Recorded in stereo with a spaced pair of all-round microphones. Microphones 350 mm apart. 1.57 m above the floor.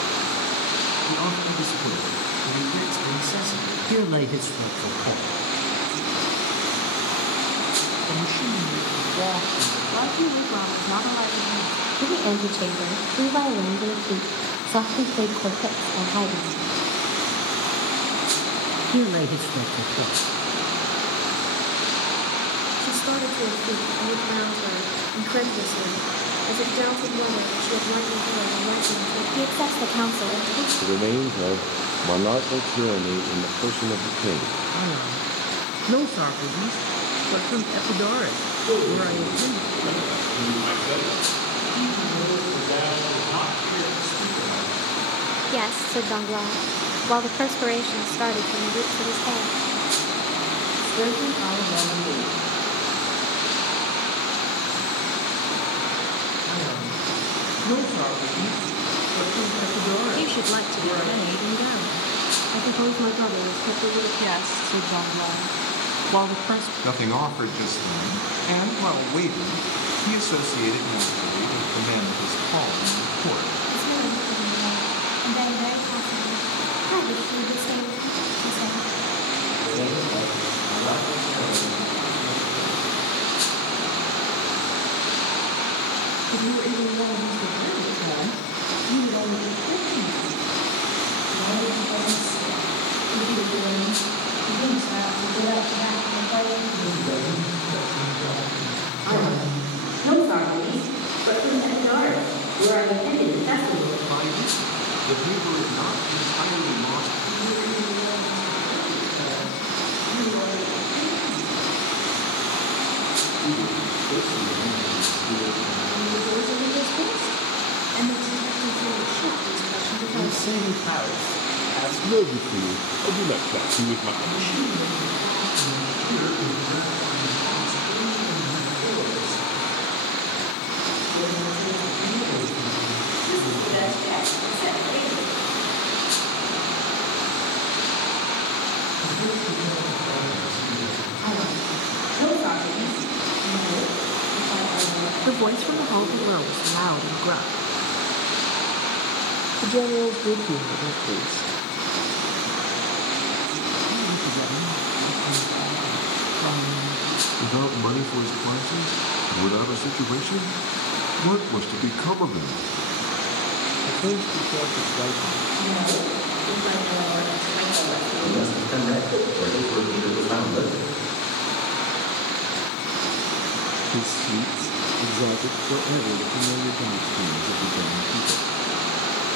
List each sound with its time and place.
1.1 s a man speaking: 75° left (ahead or behind), 1.8 m
3.9 s a man speaking: 65° right (ahead or behind), 0.9 m
8.1 s a man speaking: 10° right (ahead or behind), 2.0 m
9.9 s a woman speaking: 60° left (ahead or behind), 1.0 m
12.0 s a woman speaking: 15° right (ahead or behind), 1.5 m
18.9 s a man speaking: 45° right (ahead or behind), 0.7 m
22.8 s a woman speaking: 30° right (ahead or behind), 1.3 m
29.4 s a woman speaking: centre (ahead or behind), 2.5 m
30.8 s a man speaking: 15° right (ahead or behind), 0.7 m
34.7 s a man speaking: 40° right (ahead or behind), 0.6 m
38.6 s a man speaking: 20° right (ahead or behind), 7 m
41.7 s a man speaking: 75° left (ahead or behind), 3 m
45.5 s a woman speaking: centre (ahead or behind), 0.7 m
50.8 s a woman speaking: 5° left (ahead or behind), 2.5 m
56.5 s a man speaking: 35° left (ahead or behind), 2.5 m
60.2 s a woman speaking: 45° left (ahead or behind), 0.5 m
62.5 s a woman speaking: 50° right (ahead or behind), 0.7 m
64.2 s a woman speaking: 75° right (ahead or behind), 0.7 m
66.8 s a man speaking: 60° left (ahead or behind), 1.2 m
73.7 s a woman speaking: 70° left (ahead or behind), 1.8 m
79.6 s a man speaking: 15° left (ahead or behind), 9.5 m
86.3 s a woman speaking: 65° left (ahead or behind), 1.5 m
91.3 s a woman speaking: 25° left (ahead or behind), 7 m
96.6 s a man speaking: 20° left (ahead or behind), 7.5 m
99.1 s a man speaking: 60° right (ahead or behind), 4.5 m
104.1 s a man speaking: 55° right (ahead or behind), 2 m
107.2 s a woman speaking: 60° left (ahead or behind), 7 m
113.4 s a man speaking: 40° left (ahead or behind), 4.5 m
115.9 s a woman speaking: 30° right (ahead or behind), 2.5 m
120.1 s a man speaking: 15° left (ahead or behind), 1.8 m
122.0 s a man speaking: 20° right (ahead or behind), 0.6 m
124.2 s a man speaking: 45° right (ahead or behind), 6 m
131.1 s a man speaking: 90° right, 4 m
133.3 s a woman speaking: 75° left (ahead or behind), 7 m
139.0 s a man speaking: 65° left (ahead or behind), 8 m
141.2 s a man speaking: 70° left (ahead or behind), 5 m
143.4 s a woman speaking: 15° right (ahead or behind), 5.5 m
145.2 s a woman speaking: 50° right (ahead or behind), 0.8 m
149.6 s a woman speaking: 15° left (ahead or behind), 0.9 m
153.9 s a man speaking: 80° right, 0.6 m
157.4 s a man speaking: 60° left (ahead or behind), 1.0 m
163.9 s a man speaking: 10° left (ahead or behind), 1.3 m
165.6 s a woman speaking: 30° right (ahead or behind), 4 m
168.2 s a man speaking: 5° left (ahead or behind), 8.5 m
173.9 s a man speaking: 40° right (ahead or behind), 0.8 m